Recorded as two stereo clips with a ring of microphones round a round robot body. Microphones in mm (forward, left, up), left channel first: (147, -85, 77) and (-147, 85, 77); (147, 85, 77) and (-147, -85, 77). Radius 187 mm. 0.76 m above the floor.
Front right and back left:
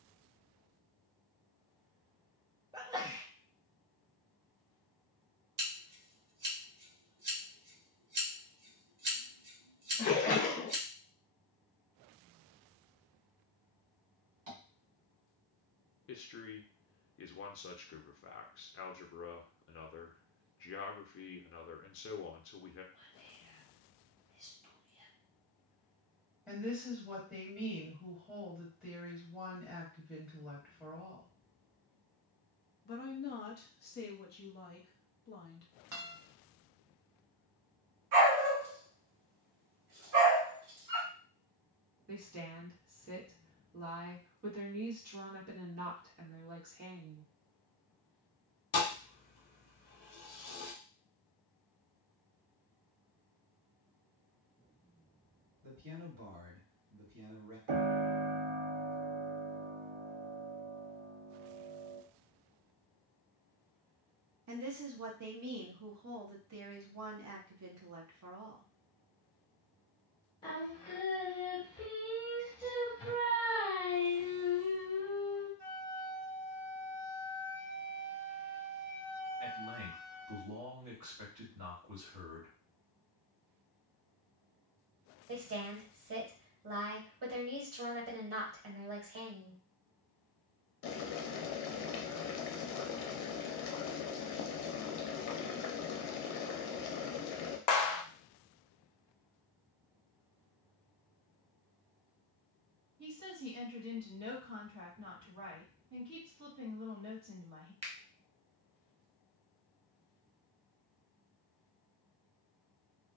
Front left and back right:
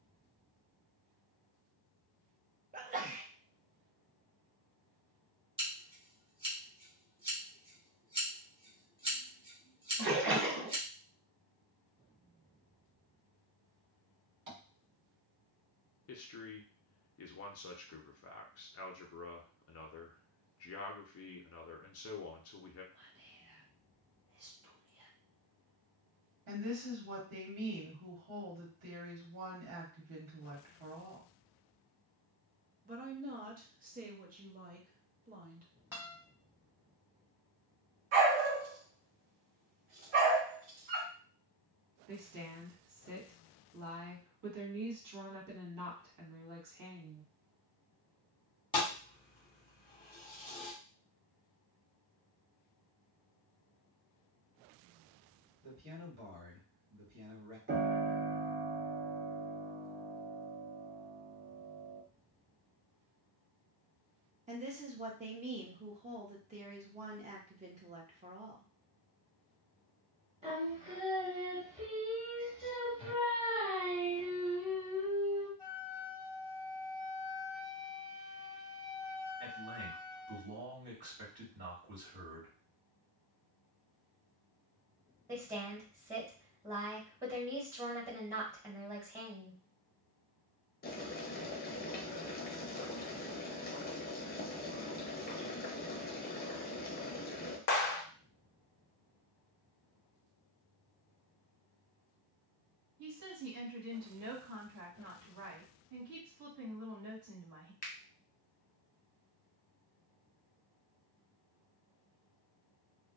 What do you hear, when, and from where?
2.7 s a sneeze: 150° right, 0.5 m
5.6 s scissors: 135° left, 1.5 m
10.0 s a splash: 95° right, 0.7 m
14.5 s tapping: 175° right, 1.6 m
16.1 s a man speaking: 5° left, 0.6 m
22.9 s whispering: 150° right, 1.3 m
26.5 s a woman speaking: 120° right, 1.2 m
32.9 s a woman speaking: 90° right, 0.9 m
35.9 s a guitar: 130° left, 0.7 m
38.1 s a dog barking: 175° right, 0.9 m
42.1 s a woman speaking: 155° right, 1.5 m
48.7 s a thud: 30° right, 0.5 m
55.6 s a man speaking: 175° left, 1.6 m
57.7 s a piano: 145° left, 0.7 m
64.5 s a woman speaking: 145° left, 0.8 m
70.4 s singing: 95° right, 0.6 m
75.6 s a flute: 105° left, 0.7 m
79.4 s a man speaking: 160° left, 1.7 m
85.3 s a woman speaking: 125° left, 1.4 m
90.8 s boiling: 30° right, 0.6 m
97.7 s a clap: 15° right, 0.6 m
103.0 s a woman speaking: straight behind, 1.8 m
107.8 s a finger snap: 85° left, 0.9 m